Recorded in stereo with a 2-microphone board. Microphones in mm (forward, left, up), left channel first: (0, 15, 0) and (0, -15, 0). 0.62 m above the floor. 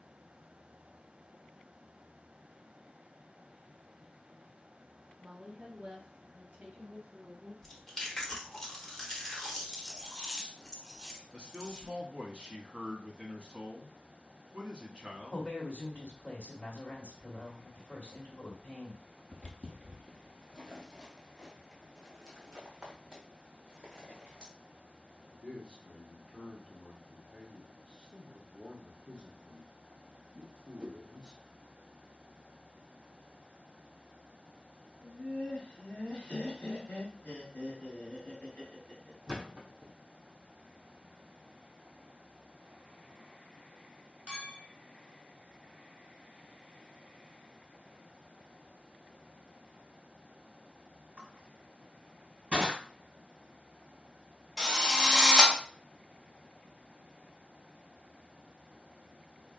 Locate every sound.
5.2 s a woman speaking: 15° right (ahead or behind), 0.9 m; by 7.5 s 45° right (ahead or behind), 2 m
7.6 s chewing: 10° left (ahead or behind), 1.1 m
11.3 s a man speaking: 35° right (ahead or behind), 0.8 m
15.3 s a woman speaking: 50° left (ahead or behind), 1.1 m
19.3 s footsteps: 45° left (ahead or behind), 0.9 m; by 24.5 s 25° right (ahead or behind), 2.5 m
25.3 s a man speaking: 20° right (ahead or behind), 0.8 m
30.4 s a whoosh: 25° right (ahead or behind), 0.6 m
35.0 s laughter: 45° left (ahead or behind), 1.3 m
39.3 s a thud: 20° right (ahead or behind), 1.5 m
44.3 s a clink: 40° right (ahead or behind), 1.0 m
51.2 s crushing: 50° right (ahead or behind), 1.7 m
54.6 s a drill: centre (ahead or behind), 1.5 m